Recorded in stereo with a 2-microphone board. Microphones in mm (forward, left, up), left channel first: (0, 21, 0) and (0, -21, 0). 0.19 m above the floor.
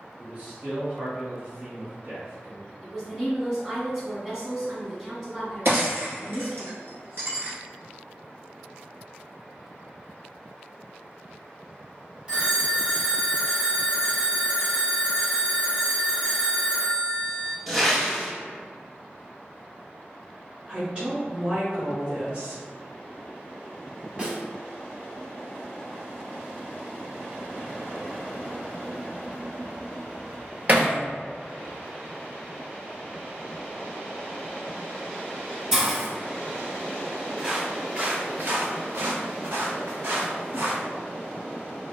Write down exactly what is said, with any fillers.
It was still harping on the theme of death. It was the name of those islets where vessels under the Count de la Paris. I don't like all this.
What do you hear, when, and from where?
0.2 s a man speaking: 45° right (ahead or behind), 1.6 m
2.8 s a woman speaking: 10° right (ahead or behind), 1.3 m
5.7 s breaking glass: 70° right (ahead or behind), 1.1 m
12.3 s a phone ringing: 20° right (ahead or behind), 0.8 m
17.7 s a whoosh: centre (ahead or behind), 1.1 m
20.7 s a woman speaking: 35° right (ahead or behind), 1.5 m
24.2 s a snare drum: 20° right (ahead or behind), 0.7 m
30.7 s hammering: 45° right (ahead or behind), 0.8 m
35.7 s a hiss: 15° right (ahead or behind), 1.0 m
37.4 s footsteps: 5° right (ahead or behind), 1.0 m; by 40.8 s 70° right (ahead or behind), 1.9 m